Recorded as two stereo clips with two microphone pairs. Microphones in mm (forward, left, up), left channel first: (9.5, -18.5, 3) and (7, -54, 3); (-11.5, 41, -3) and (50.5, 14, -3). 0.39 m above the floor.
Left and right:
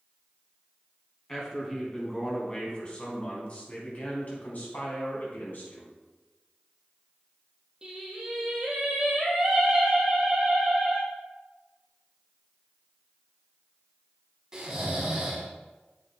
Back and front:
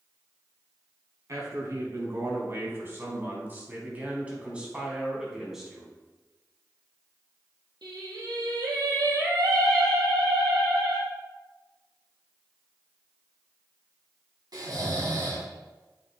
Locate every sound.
1.3 s a man speaking: 10° left, 3.5 m; by 5.9 s 65° left, 3.5 m
7.8 s singing: 20° right, 4 m
14.5 s snoring: 20° right, 3 m